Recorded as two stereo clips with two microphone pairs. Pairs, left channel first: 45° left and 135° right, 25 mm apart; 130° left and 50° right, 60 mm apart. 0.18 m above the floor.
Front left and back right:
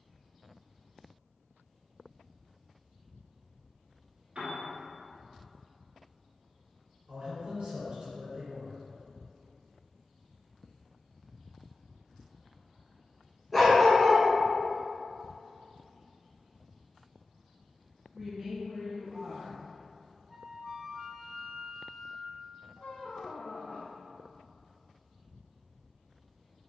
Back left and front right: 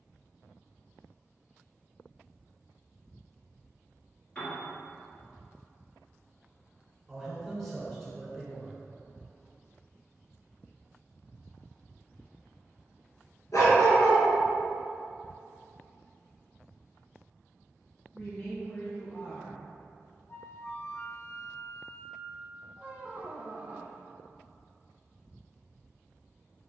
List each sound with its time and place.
4.3 s a piano: 165° right, 1.7 m
7.1 s a man speaking: 145° right, 1.9 m
13.5 s a dog barking: 130° left, 1.2 m
18.1 s a woman speaking: 150° left, 1.2 m
20.3 s a flute: 155° left, 0.5 m
22.8 s a squeak: 20° left, 0.6 m